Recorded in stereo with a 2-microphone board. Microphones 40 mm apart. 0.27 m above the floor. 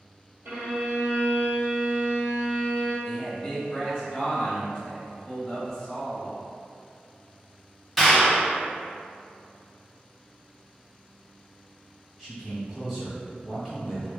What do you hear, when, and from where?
0.5 s a violin: 85° right, 1.4 m
3.0 s a man speaking: 15° left (ahead or behind), 0.9 m
8.0 s a clap: centre (ahead or behind), 0.8 m
12.2 s a man speaking: 5° right (ahead or behind), 1.3 m